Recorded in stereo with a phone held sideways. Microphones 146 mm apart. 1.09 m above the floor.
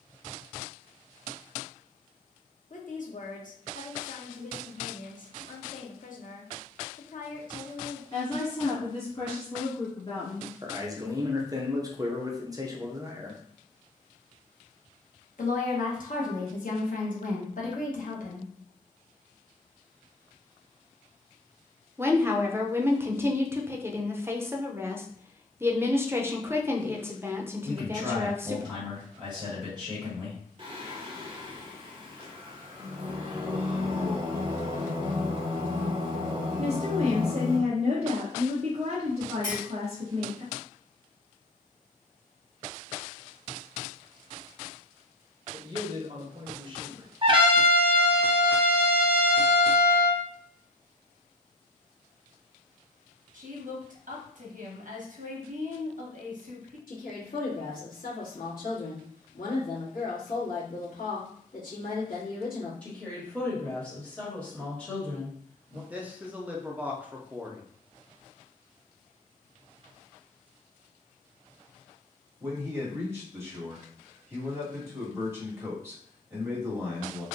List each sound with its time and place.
2.7 s a woman speaking: 65° left (ahead or behind), 0.8 m
8.1 s a woman speaking: 40° left (ahead or behind), 1.5 m
10.6 s a man speaking: 25° right (ahead or behind), 0.6 m
15.4 s a woman speaking: 65° left (ahead or behind), 1.0 m
22.0 s a woman speaking: 15° right (ahead or behind), 0.5 m
27.6 s a man speaking: 30° right (ahead or behind), 1.4 m
30.6 s singing: 35° right (ahead or behind), 0.8 m
36.6 s a woman speaking: 45° right (ahead or behind), 0.6 m
39.4 s a clink: 65° left (ahead or behind), 1.6 m
45.5 s a man speaking: 35° right (ahead or behind), 0.8 m
47.2 s a trumpet: 35° right (ahead or behind), 0.6 m
53.3 s a woman speaking: 65° right (ahead or behind), 1.1 m
56.9 s a woman speaking: 75° left (ahead or behind), 1.8 m
62.8 s a woman speaking: 10° left (ahead or behind), 1.5 m
65.9 s a man speaking: 10° right (ahead or behind), 0.6 m
72.4 s a man speaking: 15° right (ahead or behind), 1.7 m